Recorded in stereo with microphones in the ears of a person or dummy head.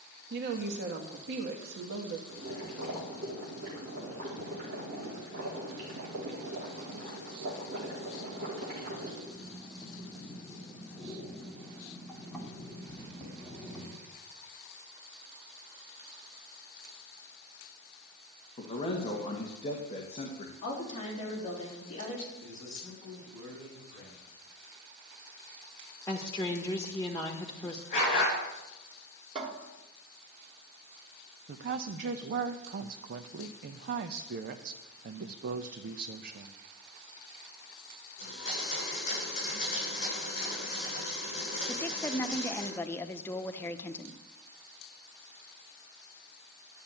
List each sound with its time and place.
0.3 s a woman speaking: 60° right (ahead or behind), 1.6 m
2.3 s boiling: 55° right (ahead or behind), 4 m
9.2 s breathing: centre (ahead or behind), 2.5 m
12.9 s chewing: 20° left (ahead or behind), 4.5 m
18.6 s a man speaking: 25° left (ahead or behind), 1.6 m
20.6 s a woman speaking: 30° left (ahead or behind), 4 m
22.4 s a man speaking: 15° left (ahead or behind), 9 m
26.1 s a woman speaking: 20° left (ahead or behind), 1.1 m
27.9 s a dog barking: 40° left (ahead or behind), 7 m
29.4 s a cupboard door: 25° right (ahead or behind), 1.9 m
31.5 s a woman speaking: 60° right (ahead or behind), 0.8 m
38.2 s a blender: 30° left (ahead or behind), 9 m
41.7 s a woman speaking: 20° left (ahead or behind), 0.9 m